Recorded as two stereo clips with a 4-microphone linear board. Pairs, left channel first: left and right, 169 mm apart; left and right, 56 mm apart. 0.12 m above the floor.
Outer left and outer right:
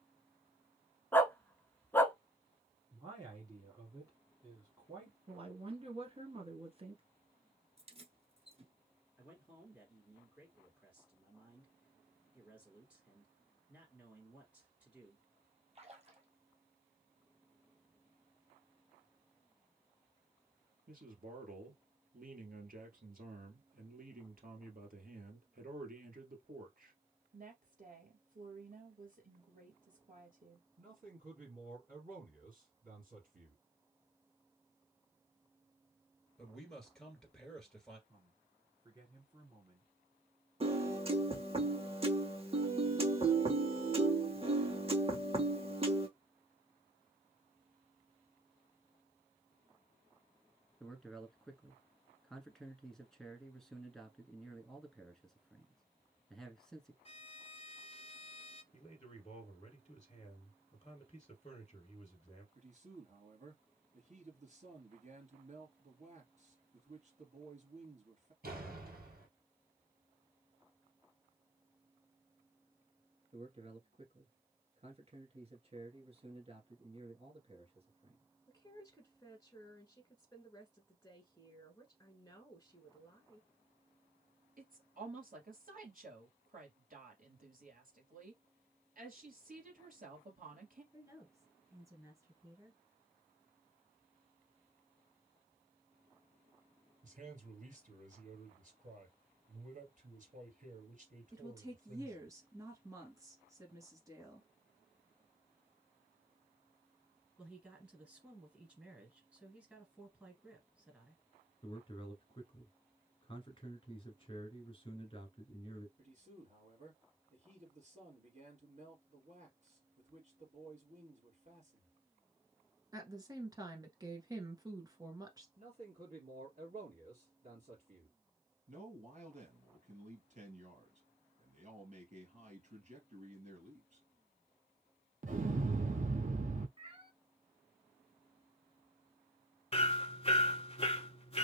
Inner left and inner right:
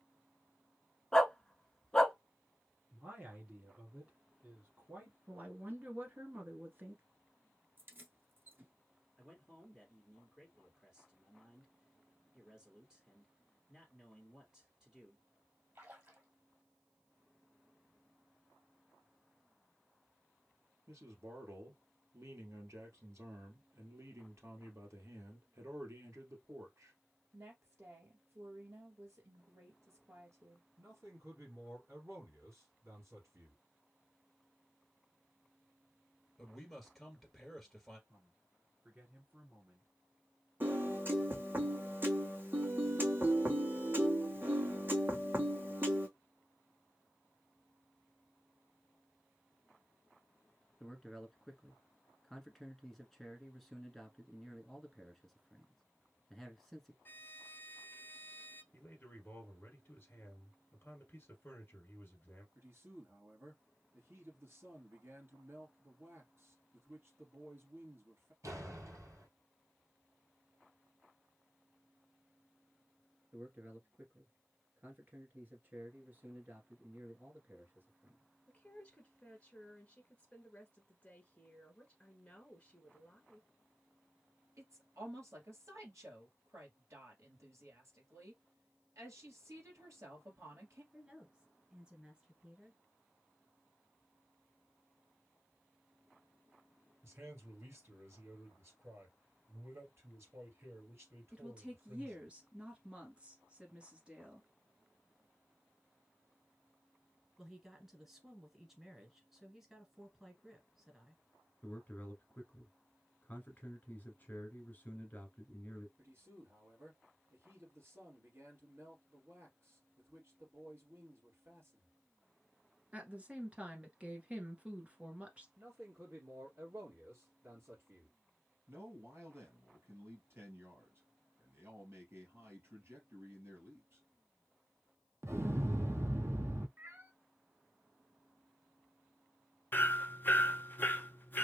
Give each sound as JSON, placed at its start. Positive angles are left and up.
{"t": 1.1, "sound": "a dog barking", "side_deg": 10, "distance_m": 0.6}
{"t": 2.9, "sound": "a man speaking", "side_deg": -20, "distance_m": 1.7}
{"t": 5.3, "sound": "a woman speaking", "side_deg": -35, "distance_m": 1.3}
{"t": 7.8, "sound": "keys jangling", "side_deg": -40, "distance_m": 1.0}
{"t": 9.2, "sound": "a man speaking", "side_deg": -5, "distance_m": 1.9}
{"t": 15.8, "sound": "a splash", "side_deg": -40, "distance_m": 1.4}
{"t": 20.9, "sound": "a man speaking", "side_deg": -60, "distance_m": 1.9}
{"t": 27.3, "sound": "a woman speaking", "side_deg": -50, "distance_m": 2.0}
{"t": 30.8, "sound": "a man speaking", "side_deg": -55, "distance_m": 2.5}
{"t": 36.4, "sound": "a man speaking", "side_deg": 5, "distance_m": 2.0}
{"t": 38.1, "sound": "a man speaking", "side_deg": -25, "distance_m": 1.7}
{"t": 40.6, "sound": "a piano", "side_deg": -35, "distance_m": 1.3}
{"t": 50.8, "sound": "a man speaking", "side_deg": 5, "distance_m": 1.1}
{"t": 57.0, "sound": "a violin", "side_deg": 35, "distance_m": 0.5}
{"t": 58.7, "sound": "a man speaking", "side_deg": 30, "distance_m": 1.7}
{"t": 62.5, "sound": "a man speaking", "side_deg": -45, "distance_m": 1.9}
{"t": 68.4, "sound": "a door slam", "side_deg": -65, "distance_m": 2.5}
{"t": 73.3, "sound": "a man speaking", "side_deg": -35, "distance_m": 1.6}
{"t": 78.5, "sound": "a woman speaking", "side_deg": 20, "distance_m": 1.2}
{"t": 84.6, "sound": "a woman speaking", "side_deg": -55, "distance_m": 2.0}
{"t": 90.9, "sound": "a woman speaking", "side_deg": -20, "distance_m": 1.5}
{"t": 97.0, "sound": "a man speaking", "side_deg": -50, "distance_m": 2.5}
{"t": 101.3, "sound": "a woman speaking", "side_deg": -20, "distance_m": 1.7}
{"t": 107.4, "sound": "a woman speaking", "side_deg": -5, "distance_m": 1.7}
{"t": 111.6, "sound": "a man speaking", "side_deg": 30, "distance_m": 1.9}
{"t": 116.0, "sound": "a man speaking", "side_deg": -45, "distance_m": 2.5}
{"t": 122.9, "sound": "a woman speaking", "side_deg": -20, "distance_m": 1.3}
{"t": 125.6, "sound": "a man speaking", "side_deg": -45, "distance_m": 2.5}
{"t": 128.7, "sound": "a man speaking", "side_deg": -45, "distance_m": 2.0}
{"t": 135.2, "sound": "an explosion", "side_deg": -50, "distance_m": 0.6}
{"t": 136.8, "sound": "a cat meowing", "side_deg": -35, "distance_m": 0.7}
{"t": 139.7, "sound": "hammering", "side_deg": 35, "distance_m": 0.5}